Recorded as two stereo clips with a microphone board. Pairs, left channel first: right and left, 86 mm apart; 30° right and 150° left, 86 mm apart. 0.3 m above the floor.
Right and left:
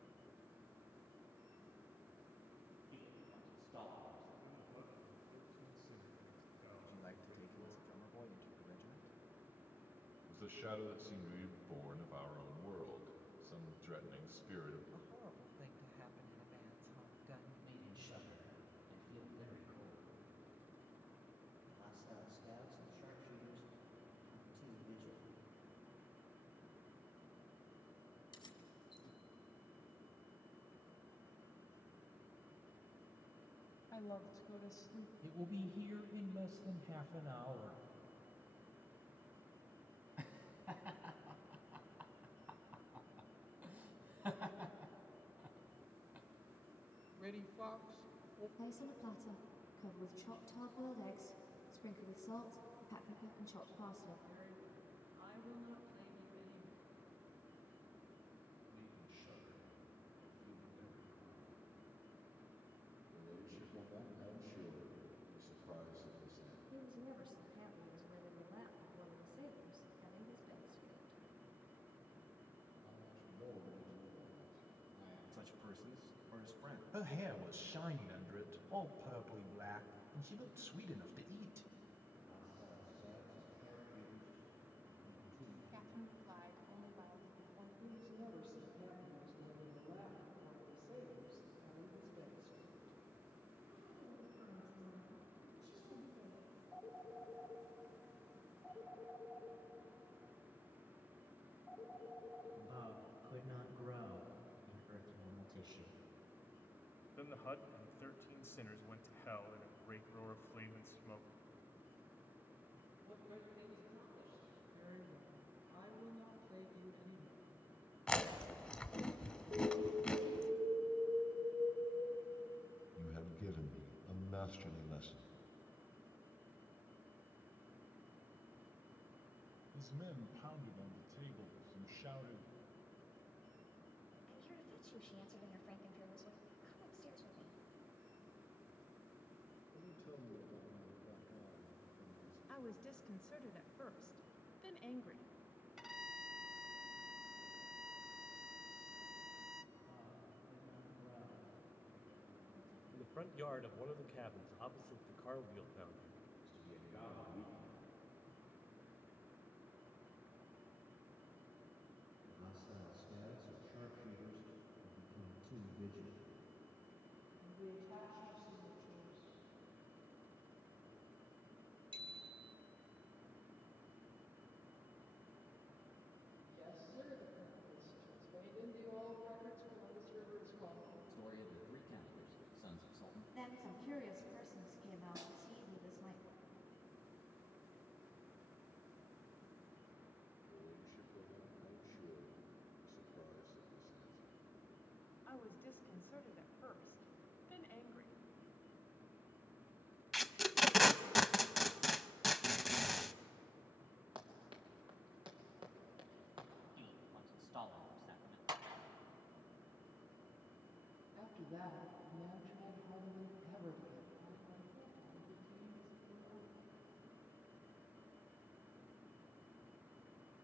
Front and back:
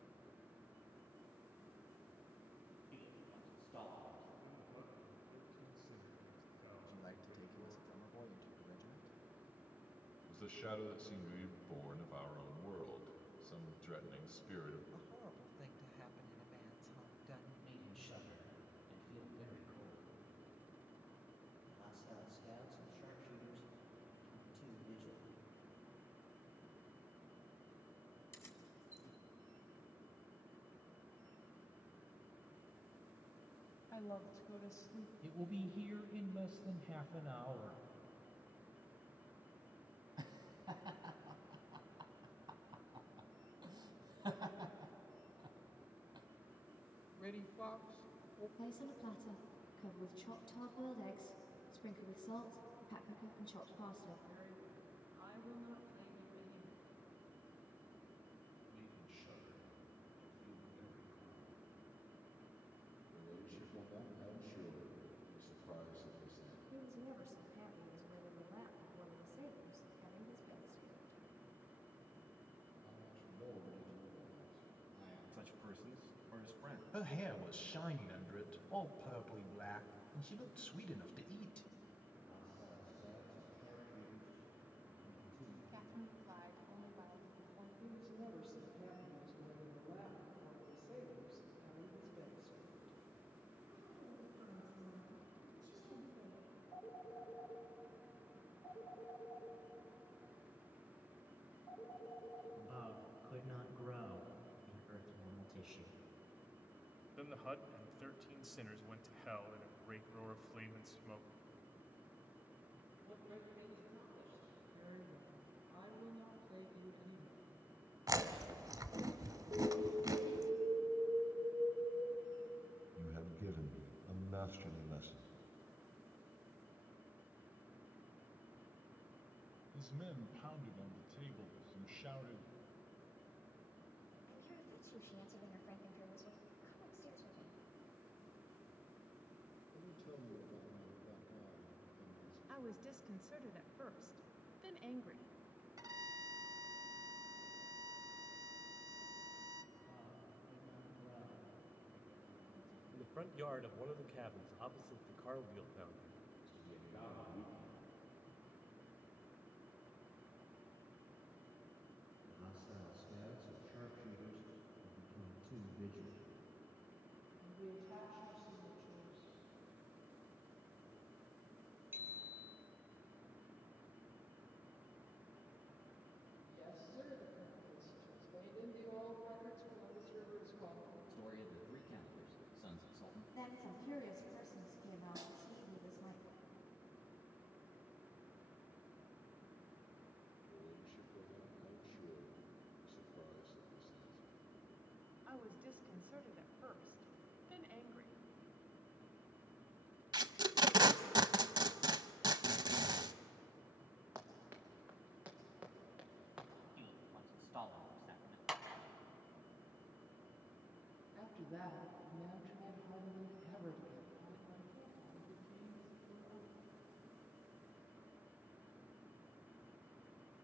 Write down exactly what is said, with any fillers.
Would you like to take him as a drummer boy into your regiment? It was the shadow that seemed to be born of our own world. Some threatening spirit of... A horrible thing to happen in a man's home gun. Made him shudder and feel very cold. Hostile scouts and sharpshooters come too usually. I love to go to sleep. It will be here in less than half an hour. Ready, Fox? Place on a platter, cover with chopped hard-boiled eggs, sprinkle with salt, paprika and chopped parsley. I will not play the game. Make him shudder and feel very cold. Your ladyship will not, I'm sure, be surprised at this end. He was never so happy as when in the lap of one of the sailors, having his bed stripped. I'll let you know what it will want. I am such purses or his friend. Her hair was shining under it, all purpley black, and she looked sweet enough to eat. Catherine replied only by a little point. He was never so happy as when in the lap of one of the sailors, having his bed stripped. She said the thing. Bob could not grow in Earth's normal tissue. Then the hut and thirteen sinners went to hell in a great roar of flame and smoke. What great thing is accomplished? Very well. I will not plague you anymore. You have given me a masterly lesson. His men pounded on the tables and shouted, "I'm here to fetch you," she answered in her frank and fearless voice. "Come upstairs with me." Let me tell you about my back alley. I was disconcerted at first, then angry. In the front yard of one of the cabins opposite the car wheel foundry. Hostile scouts and sharpshooters have become too vigilant. And we attach our signatures. Yes, sir, the Colonel has made into all records below this river is called. Story of the three Templars, sons of Sultan. That some curious persons came out to see me this night. Your ladyship will not, I'm sure, be surprised at this answer. I was disconcerted at first, then angry. He wants installing this afternoon. After that, the man tried to find a way to cover the gap caused by the campfire between his poor eyes.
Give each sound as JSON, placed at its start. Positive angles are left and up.
{"t": 2.9, "sound": "a man speaking", "azimuth_deg": 45, "distance_m": 7.0}
{"t": 4.4, "sound": "a man speaking", "azimuth_deg": 120, "distance_m": 5.5}
{"t": 6.8, "sound": "a man speaking", "azimuth_deg": -40, "distance_m": 1.5}
{"t": 10.3, "sound": "a man speaking", "azimuth_deg": 40, "distance_m": 1.9}
{"t": 14.9, "sound": "a woman speaking", "azimuth_deg": 65, "distance_m": 1.2}
{"t": 17.6, "sound": "a man speaking", "azimuth_deg": 60, "distance_m": 8.0}
{"t": 21.7, "sound": "a man speaking", "azimuth_deg": 65, "distance_m": 9.5}
{"t": 28.3, "sound": "keys jangling", "azimuth_deg": -85, "distance_m": 2.0}
{"t": 33.9, "sound": "a woman speaking", "azimuth_deg": -65, "distance_m": 1.4}
{"t": 35.2, "sound": "a man speaking", "azimuth_deg": 80, "distance_m": 1.3}
{"t": 40.2, "sound": "laughter", "azimuth_deg": 155, "distance_m": 1.8}
{"t": 47.2, "sound": "a woman speaking", "azimuth_deg": 20, "distance_m": 1.0}
{"t": 48.6, "sound": "a woman speaking", "azimuth_deg": -40, "distance_m": 3.5}
{"t": 54.3, "sound": "a woman speaking", "azimuth_deg": 95, "distance_m": 4.0}
{"t": 58.7, "sound": "a man speaking", "azimuth_deg": 65, "distance_m": 8.5}
{"t": 63.1, "sound": "a man speaking", "azimuth_deg": 40, "distance_m": 8.0}
{"t": 66.7, "sound": "a woman speaking", "azimuth_deg": 100, "distance_m": 3.0}
{"t": 72.8, "sound": "a man speaking", "azimuth_deg": 55, "distance_m": 7.5}
{"t": 75.3, "sound": "a man speaking", "azimuth_deg": 85, "distance_m": 1.9}
{"t": 76.9, "sound": "a man speaking", "azimuth_deg": 45, "distance_m": 1.7}
{"t": 82.2, "sound": "a man speaking", "azimuth_deg": 45, "distance_m": 9.0}
{"t": 85.7, "sound": "a woman speaking", "azimuth_deg": 115, "distance_m": 2.0}
{"t": 87.8, "sound": "a woman speaking", "azimuth_deg": 65, "distance_m": 9.5}
{"t": 93.7, "sound": "a woman speaking", "azimuth_deg": 110, "distance_m": 5.5}
{"t": 96.7, "sound": "a phone ringing", "azimuth_deg": 5, "distance_m": 4.5}
{"t": 102.6, "sound": "a man speaking", "azimuth_deg": 65, "distance_m": 4.0}
{"t": 107.2, "sound": "a man speaking", "azimuth_deg": -125, "distance_m": 1.2}
{"t": 113.0, "sound": "a woman speaking", "azimuth_deg": 90, "distance_m": 6.5}
{"t": 114.7, "sound": "a woman speaking", "azimuth_deg": 125, "distance_m": 4.5}
{"t": 118.1, "sound": "chewing", "azimuth_deg": -170, "distance_m": 1.1}
{"t": 119.5, "sound": "an alarm", "azimuth_deg": 115, "distance_m": 9.0}
{"t": 123.0, "sound": "a man speaking", "azimuth_deg": -160, "distance_m": 1.3}
{"t": 129.7, "sound": "a man speaking", "azimuth_deg": 80, "distance_m": 1.3}
{"t": 134.3, "sound": "a woman speaking", "azimuth_deg": -20, "distance_m": 1.4}
{"t": 139.7, "sound": "a man speaking", "azimuth_deg": -25, "distance_m": 4.0}
{"t": 142.5, "sound": "a woman speaking", "azimuth_deg": -150, "distance_m": 0.9}
{"t": 145.8, "sound": "a violin", "azimuth_deg": 170, "distance_m": 0.5}
{"t": 149.7, "sound": "a man speaking", "azimuth_deg": 60, "distance_m": 9.0}
{"t": 152.9, "sound": "a man speaking", "azimuth_deg": -150, "distance_m": 0.9}
{"t": 156.3, "sound": "a man speaking", "azimuth_deg": -5, "distance_m": 5.5}
{"t": 162.3, "sound": "a man speaking", "azimuth_deg": 75, "distance_m": 4.0}
{"t": 167.4, "sound": "a woman speaking", "azimuth_deg": 65, "distance_m": 6.0}
{"t": 171.9, "sound": "a bicycle bell", "azimuth_deg": 85, "distance_m": 2.0}
{"t": 176.5, "sound": "a woman speaking", "azimuth_deg": 30, "distance_m": 8.0}
{"t": 181.1, "sound": "a man speaking", "azimuth_deg": -45, "distance_m": 2.5}
{"t": 183.3, "sound": "a woman speaking", "azimuth_deg": 5, "distance_m": 2.0}
{"t": 185.2, "sound": "a snare drum", "azimuth_deg": 120, "distance_m": 2.0}
{"t": 190.5, "sound": "a man speaking", "azimuth_deg": -35, "distance_m": 4.0}
{"t": 195.3, "sound": "a woman speaking", "azimuth_deg": -145, "distance_m": 1.2}
{"t": 200.1, "sound": "tape being pulled", "azimuth_deg": 180, "distance_m": 0.5}
{"t": 204.2, "sound": "running footsteps", "azimuth_deg": 95, "distance_m": 2.0}
{"t": 206.8, "sound": "a man speaking", "azimuth_deg": 90, "distance_m": 2.0}
{"t": 208.5, "sound": "a clap", "azimuth_deg": 65, "distance_m": 1.6}
{"t": 211.2, "sound": "a woman speaking", "azimuth_deg": 60, "distance_m": 5.5}
{"t": 214.2, "sound": "a woman speaking", "azimuth_deg": 70, "distance_m": 9.5}